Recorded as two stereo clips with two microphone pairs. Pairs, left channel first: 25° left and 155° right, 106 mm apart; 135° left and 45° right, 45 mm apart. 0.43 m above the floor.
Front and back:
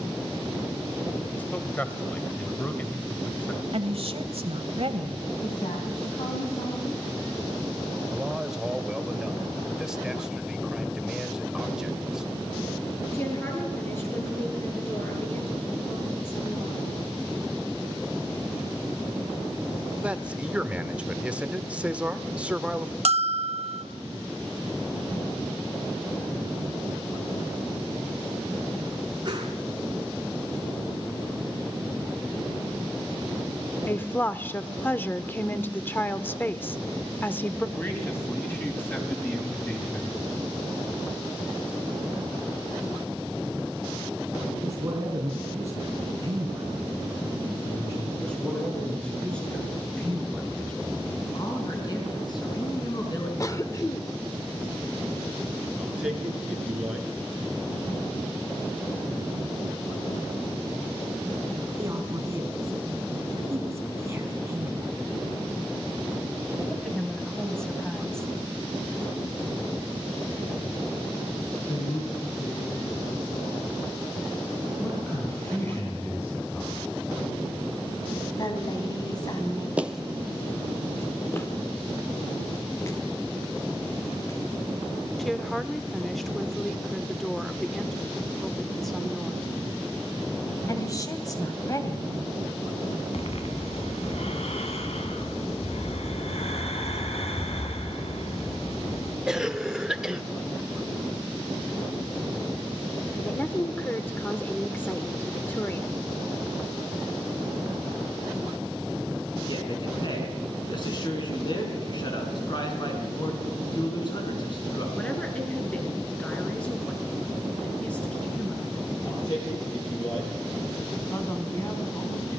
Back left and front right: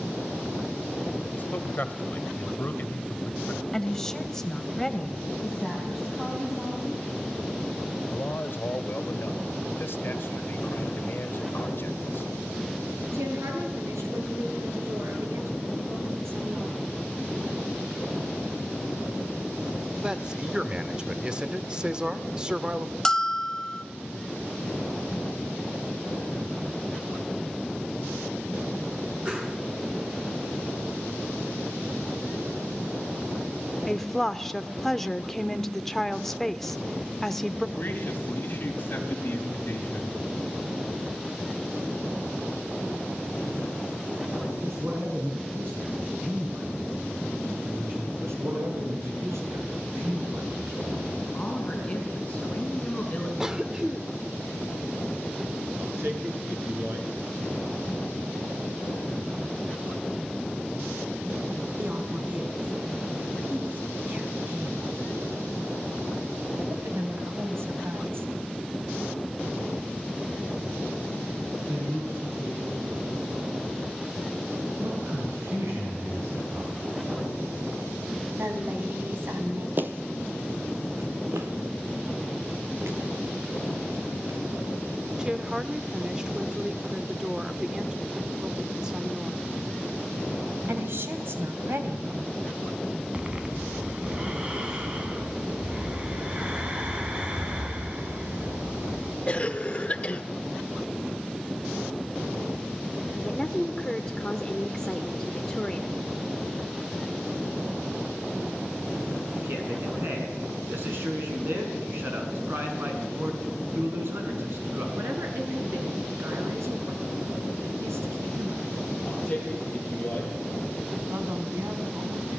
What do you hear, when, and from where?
1.3 s a man speaking: 100° left, 1.5 m
3.7 s a woman speaking: 145° right, 1.7 m
5.4 s a woman speaking: 35° left, 4 m
8.1 s a man speaking: 125° left, 1.4 m
13.1 s a woman speaking: 40° right, 6.5 m
20.0 s a man speaking: 90° right, 0.9 m
23.1 s a bell: 145° right, 0.6 m
29.2 s a whoosh: 110° right, 3.5 m
33.9 s a woman speaking: 65° left, 0.7 m
37.8 s a man speaking: 95° left, 3.5 m
44.6 s a man speaking: 90° right, 4.5 m
48.2 s a man speaking: 55° right, 7 m
51.3 s a man speaking: 75° left, 5.5 m
53.4 s a cough: 20° left, 1.0 m
55.8 s a man speaking: 75° right, 5 m
61.8 s a woman speaking: 90° right, 4 m
66.6 s a woman speaking: 60° right, 2.5 m
71.7 s a man speaking: 10° right, 4.5 m
74.8 s a man speaking: 40° right, 3.5 m
78.3 s a woman speaking: 25° right, 3.5 m
79.8 s footsteps: 80° right, 0.8 m; by 84.4 s 35° right, 5 m
85.2 s a woman speaking: 65° right, 0.7 m
90.7 s a woman speaking: 25° right, 2.5 m
93.1 s breathing: 25° left, 2.5 m
99.3 s a cough: 135° left, 0.8 m
103.2 s a woman speaking: 80° left, 1.1 m
109.3 s a man speaking: 15° right, 5 m
115.0 s a woman speaking: 50° right, 5 m
119.0 s a man speaking: 70° left, 9 m
121.1 s a woman speaking: 35° right, 3.5 m